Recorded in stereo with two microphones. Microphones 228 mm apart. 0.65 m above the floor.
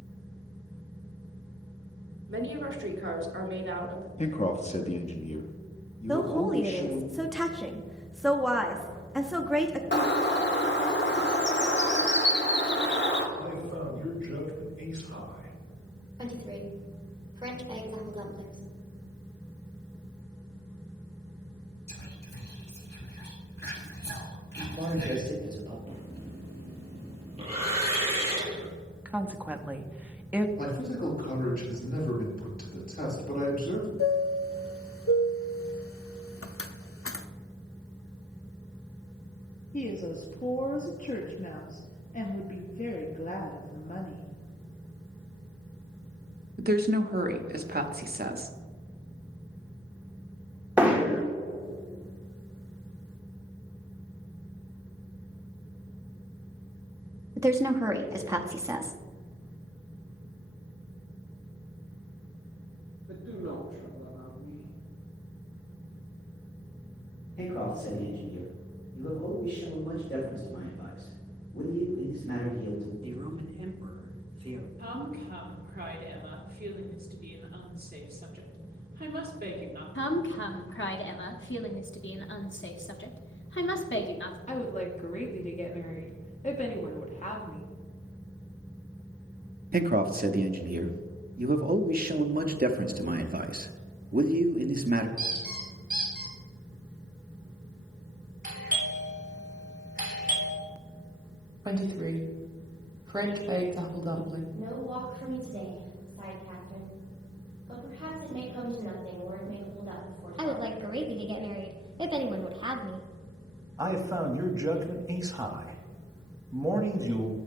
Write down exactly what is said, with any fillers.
Many of our streetcars are made out of... Pencroft, said the engineer. So holy it is, so touching, so wise, and so great a... I found your joke ace high. twenty-three. French eggs on dumplings. My guessing is up. Consequently, if... My physical coverage has never been put to the test, but I observe... He is as poor as a church mouse, and would be very glad of the money. But there's no hurry, as Patsy says. But there's no hurry, as Patsy says. But do not trouble about me. Pencroft, said the engineer. You have always shown much deference to my advice. Will you, in this matter, yield to the Roman Emperor, Theo? Come, come, cried Emma, feeling this to be an unsafe subject. I must beg you not. Come, come, cried Emma, feeling this to be an unsafe subject. I must beg you not. I would like greatly to get married, if anyone would have me. Pencroft, said the engineer, you have always shown much deference to my advice. Will you, in this matter... twenty-three. French eggs apple dumpling. No walk for me today, sighed Catherine. But perhaps it may come to nothing, or it may hold up before. I would like greatly to get married, if anyone would have me. I have found your judgment ace high. Morning dew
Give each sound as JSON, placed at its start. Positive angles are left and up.
{"t": 2.3, "sound": "a woman speaking", "side_deg": -60, "distance_m": 1.3}
{"t": 4.2, "sound": "a man speaking", "side_deg": 30, "distance_m": 0.6}
{"t": 6.1, "sound": "a woman speaking", "side_deg": 0, "distance_m": 0.6}
{"t": 9.9, "sound": "a bird", "side_deg": 50, "distance_m": 0.9}
{"t": 13.3, "sound": "a man speaking", "side_deg": -60, "distance_m": 3.0}
{"t": 16.2, "sound": "a woman speaking", "side_deg": -20, "distance_m": 2.0}
{"t": 21.9, "sound": "whispering", "side_deg": 45, "distance_m": 1.4}
{"t": 24.6, "sound": "a man speaking", "side_deg": -20, "distance_m": 3.5}
{"t": 25.9, "sound": "breathing", "side_deg": -25, "distance_m": 2.5}
{"t": 29.1, "sound": "a woman speaking", "side_deg": -5, "distance_m": 0.6}
{"t": 30.6, "sound": "a man speaking", "side_deg": 40, "distance_m": 3.0}
{"t": 34.0, "sound": "a chime", "side_deg": 75, "distance_m": 0.5}
{"t": 39.7, "sound": "a woman speaking", "side_deg": 35, "distance_m": 0.7}
{"t": 46.6, "sound": "a woman speaking", "side_deg": -45, "distance_m": 0.7}
{"t": 50.8, "sound": "hammering", "side_deg": -5, "distance_m": 1.3}
{"t": 57.4, "sound": "a woman speaking", "side_deg": -10, "distance_m": 0.8}
{"t": 63.1, "sound": "a man speaking", "side_deg": -70, "distance_m": 2.5}
{"t": 67.4, "sound": "a man speaking", "side_deg": 50, "distance_m": 2.0}
{"t": 73.0, "sound": "a man speaking", "side_deg": -25, "distance_m": 1.2}
{"t": 74.8, "sound": "a woman speaking", "side_deg": -40, "distance_m": 1.9}
{"t": 80.0, "sound": "a woman speaking", "side_deg": 55, "distance_m": 1.1}
{"t": 84.5, "sound": "a woman speaking", "side_deg": 30, "distance_m": 1.1}
{"t": 89.7, "sound": "a man speaking", "side_deg": -40, "distance_m": 0.7}
{"t": 95.2, "sound": "a squeak", "side_deg": -40, "distance_m": 2.0}
{"t": 98.4, "sound": "a doorbell", "side_deg": -35, "distance_m": 3.0}
{"t": 101.7, "sound": "a woman speaking", "side_deg": -15, "distance_m": 1.0}
{"t": 104.5, "sound": "a woman speaking", "side_deg": -20, "distance_m": 3.0}
{"t": 110.4, "sound": "a woman speaking", "side_deg": -20, "distance_m": 0.8}
{"t": 113.8, "sound": "a man speaking", "side_deg": -15, "distance_m": 0.9}